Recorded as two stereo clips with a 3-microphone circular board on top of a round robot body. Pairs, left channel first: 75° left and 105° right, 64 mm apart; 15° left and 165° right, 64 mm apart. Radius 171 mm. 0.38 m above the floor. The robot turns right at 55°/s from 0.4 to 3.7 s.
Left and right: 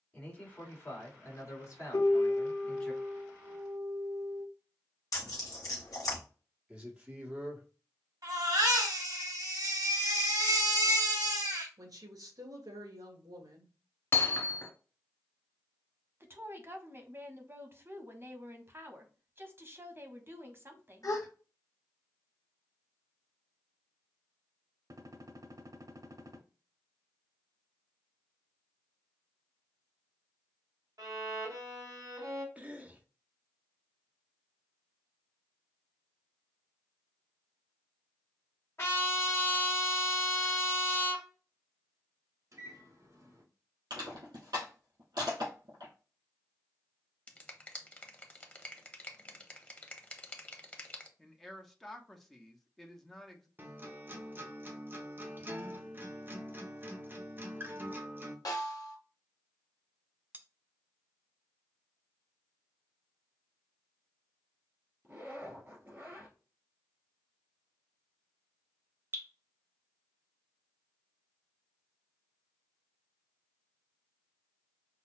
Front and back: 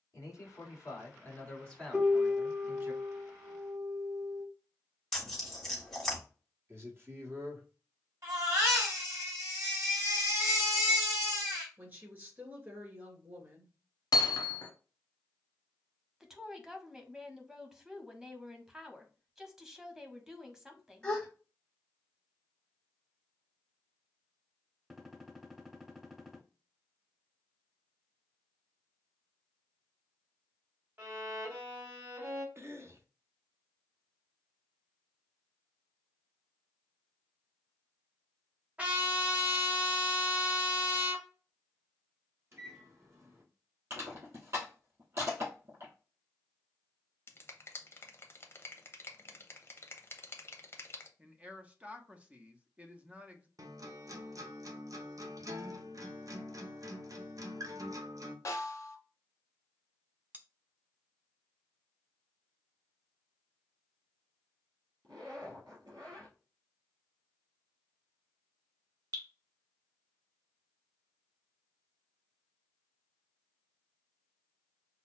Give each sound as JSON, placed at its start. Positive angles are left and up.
{"t": 0.1, "sound": "a man speaking", "azimuth_deg": 15, "distance_m": 2.0}
{"t": 1.9, "sound": "a piano", "azimuth_deg": 115, "distance_m": 0.8}
{"t": 5.1, "sound": "tearing paper", "azimuth_deg": 100, "distance_m": 1.1}
{"t": 6.7, "sound": "a man speaking", "azimuth_deg": -170, "distance_m": 1.6}
{"t": 8.2, "sound": "a baby crying", "azimuth_deg": -130, "distance_m": 2.5}
{"t": 11.8, "sound": "a woman speaking", "azimuth_deg": -110, "distance_m": 1.9}
{"t": 14.1, "sound": "hammering", "azimuth_deg": 25, "distance_m": 1.1}
{"t": 16.2, "sound": "a woman speaking", "azimuth_deg": -90, "distance_m": 1.1}
{"t": 21.0, "sound": "a gasp", "azimuth_deg": 90, "distance_m": 1.5}
{"t": 24.9, "sound": "a gunshot", "azimuth_deg": -80, "distance_m": 0.6}
{"t": 31.0, "sound": "a violin", "azimuth_deg": -120, "distance_m": 1.9}
{"t": 32.5, "sound": "a cough", "azimuth_deg": -165, "distance_m": 1.0}
{"t": 38.8, "sound": "a trumpet", "azimuth_deg": 125, "distance_m": 1.1}
{"t": 42.5, "sound": "a microwave", "azimuth_deg": -125, "distance_m": 1.6}
{"t": 43.9, "sound": "crushing", "azimuth_deg": -120, "distance_m": 2.5}
{"t": 47.3, "sound": "a finger snap", "azimuth_deg": 20, "distance_m": 1.1}
{"t": 51.2, "sound": "a man speaking", "azimuth_deg": 155, "distance_m": 1.0}
{"t": 53.6, "sound": "a guitar", "azimuth_deg": -160, "distance_m": 0.8}
{"t": 58.5, "sound": "a snare drum", "azimuth_deg": 55, "distance_m": 1.0}
{"t": 60.3, "sound": "cutlery clinking", "azimuth_deg": -135, "distance_m": 0.7}
{"t": 65.0, "sound": "a zipper", "azimuth_deg": -165, "distance_m": 1.8}
{"t": 69.1, "sound": "dripping", "azimuth_deg": -150, "distance_m": 1.5}